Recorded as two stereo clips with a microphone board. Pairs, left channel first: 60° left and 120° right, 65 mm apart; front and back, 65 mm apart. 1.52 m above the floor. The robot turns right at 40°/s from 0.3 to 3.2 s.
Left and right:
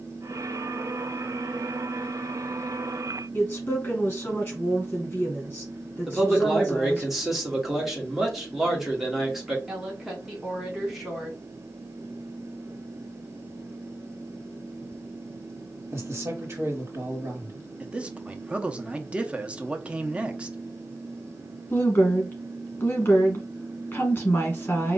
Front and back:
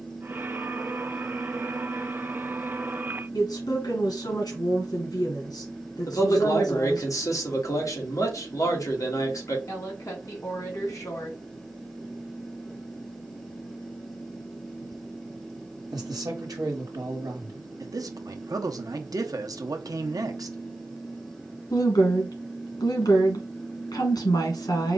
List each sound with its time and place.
3.3 s a woman speaking: 5° right, 1.9 m
6.1 s a man speaking: 35° right, 1.6 m
9.7 s a woman speaking: 35° right, 1.5 m
15.9 s a man speaking: 165° right, 1.3 m
17.8 s a man speaking: 165° left, 0.8 m
21.7 s a woman speaking: straight ahead, 1.5 m